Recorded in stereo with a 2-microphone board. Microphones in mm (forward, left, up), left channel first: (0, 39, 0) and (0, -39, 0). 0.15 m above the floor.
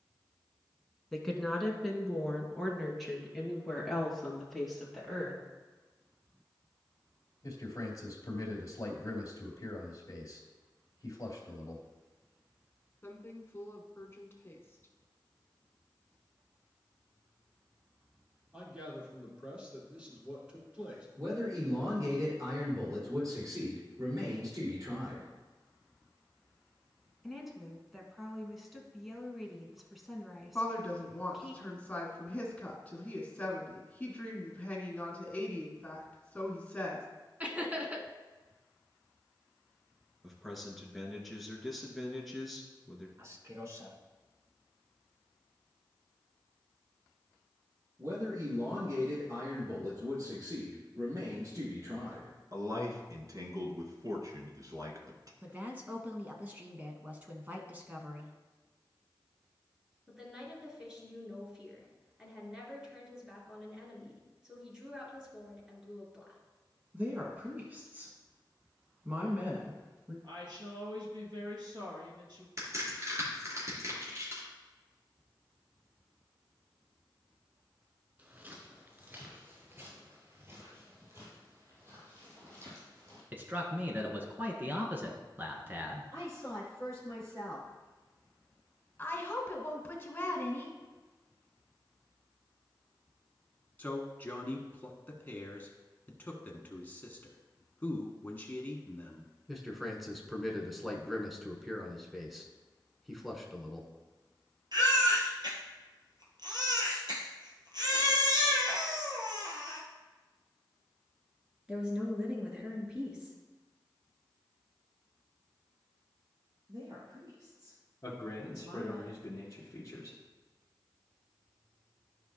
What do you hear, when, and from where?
1.1 s a woman speaking: 5° left (ahead or behind), 1.2 m; by 5.4 s centre (ahead or behind), 3 m
7.4 s a man speaking: 45° left (ahead or behind), 2.5 m
13.0 s a woman speaking: 30° left (ahead or behind), 1.3 m
18.5 s a man speaking: 10° right (ahead or behind), 4 m
21.2 s a man speaking: 50° right (ahead or behind), 3.5 m
27.2 s a woman speaking: centre (ahead or behind), 1.3 m
30.6 s a woman speaking: 10° left (ahead or behind), 1.8 m
37.4 s laughter: 20° right (ahead or behind), 1.3 m
40.2 s a man speaking: centre (ahead or behind), 1.7 m
43.2 s a man speaking: 40° right (ahead or behind), 1.3 m
48.0 s a man speaking: 50° right (ahead or behind), 2.5 m
52.5 s a man speaking: 50° right (ahead or behind), 1.6 m
55.4 s a woman speaking: 20° right (ahead or behind), 1.1 m
60.1 s a woman speaking: 10° right (ahead or behind), 2.5 m
66.9 s a woman speaking: 25° right (ahead or behind), 1.4 m
70.2 s a woman speaking: 65° right (ahead or behind), 3 m
72.6 s a crack: 40° right (ahead or behind), 3 m
78.2 s footsteps: 25° right (ahead or behind), 2 m; by 83.2 s 40° right (ahead or behind), 7 m
83.3 s a man speaking: 25° right (ahead or behind), 1.4 m
86.1 s a woman speaking: 40° right (ahead or behind), 3.5 m
89.0 s a woman speaking: 25° left (ahead or behind), 1.4 m
93.8 s a man speaking: 20° left (ahead or behind), 1.2 m
99.5 s a man speaking: centre (ahead or behind), 1.3 m
104.7 s a baby crying: 60° right (ahead or behind), 1.9 m
111.7 s a woman speaking: 10° right (ahead or behind), 2.5 m
116.7 s a woman speaking: 60° right (ahead or behind), 2.5 m
118.0 s a man speaking: 35° left (ahead or behind), 1.9 m